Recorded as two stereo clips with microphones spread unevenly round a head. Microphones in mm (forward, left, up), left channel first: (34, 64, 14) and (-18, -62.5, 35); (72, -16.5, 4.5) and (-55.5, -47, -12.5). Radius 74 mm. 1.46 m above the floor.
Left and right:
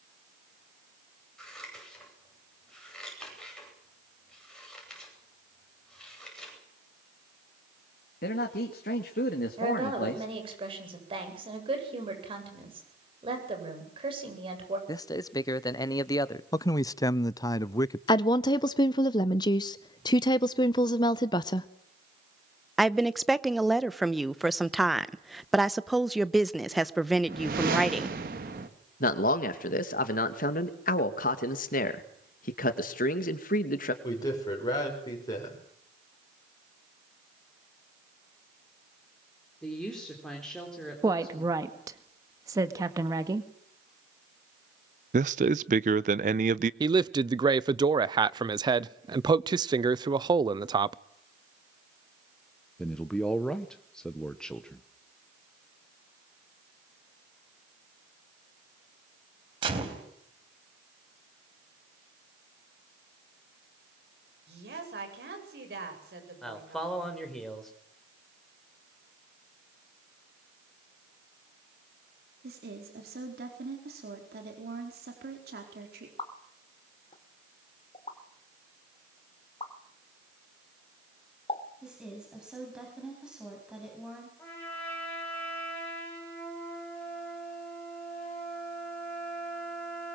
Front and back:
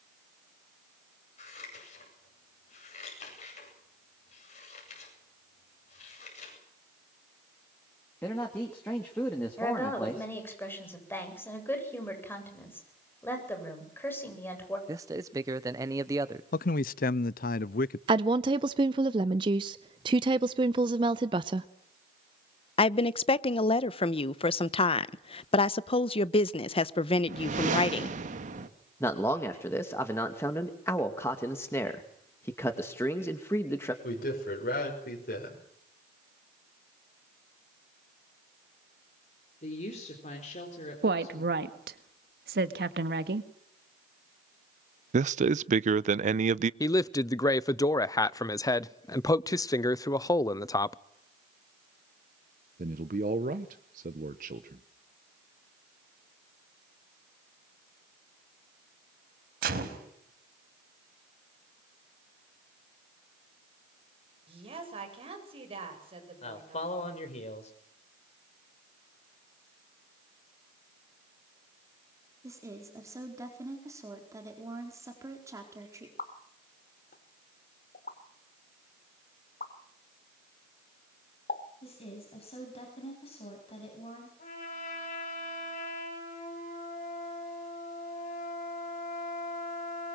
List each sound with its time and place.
1.4 s scissors: 15° right, 9.5 m
8.2 s a man speaking: 90° left, 2 m
9.6 s a woman speaking: 60° right, 8 m
14.9 s a man speaking: 130° left, 1.0 m
16.5 s a man speaking: 10° left, 0.6 m
18.1 s a woman speaking: 130° left, 0.6 m
22.8 s a woman speaking: 25° right, 0.8 m
27.3 s a whoosh: 140° right, 1.9 m
29.0 s a man speaking: 90° left, 2.5 m
34.0 s a man speaking: 5° left, 6 m
39.6 s a woman speaking: 20° right, 4 m
41.0 s a woman speaking: straight behind, 1.7 m
45.1 s a man speaking: 140° right, 0.6 m
46.8 s a man speaking: 50° right, 0.6 m
52.8 s a man speaking: 155° left, 1.0 m
59.6 s a gunshot: 165° right, 3.5 m
64.5 s a woman speaking: 120° right, 8 m
66.4 s a man speaking: 20° right, 5 m
72.4 s a woman speaking: 100° right, 4.5 m
76.2 s a pop: 15° left, 2.5 m
81.8 s a woman speaking: 30° right, 8.5 m
84.4 s a trumpet: 10° right, 8.5 m